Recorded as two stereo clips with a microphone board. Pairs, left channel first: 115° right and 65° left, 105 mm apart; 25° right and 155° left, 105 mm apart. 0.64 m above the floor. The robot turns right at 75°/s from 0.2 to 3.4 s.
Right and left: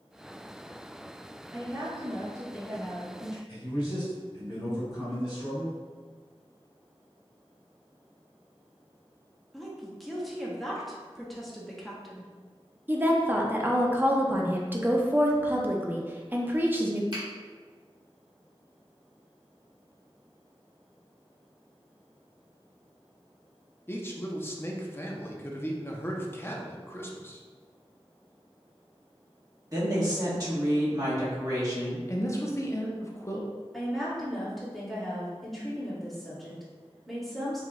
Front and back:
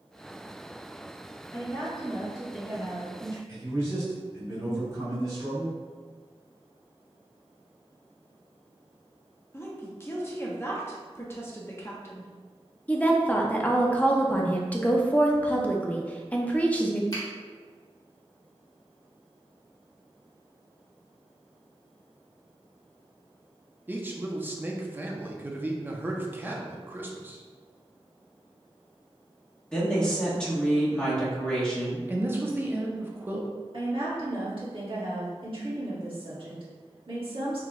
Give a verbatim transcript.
And now to know to think about it. Have you resisted and been overcoming the struggle? I'd be guilty of that, protested the captain. He then thought that Allah called upon him to go forth publicly and preach his new... Each little snake family could have eaten a herd of cattle at Christmas. Then they sent to read my decoration, and this was the end of Quill. I am apt enough to think I have, in treating of this subject, made some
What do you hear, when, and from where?
1.5 s a woman speaking: 20° left, 0.9 m; by 3.4 s 160° left, 0.9 m
3.5 s a man speaking: 150° right, 1.8 m
9.5 s a woman speaking: 20° right, 0.7 m
12.9 s a woman speaking: 30° left, 0.6 m
17.1 s a finger snap: 30° left, 1.6 m
23.9 s a man speaking: 155° right, 0.6 m
29.7 s a woman speaking: 55° left, 1.1 m
32.1 s a woman speaking: 150° right, 0.6 m
33.7 s a woman speaking: 160° left, 1.5 m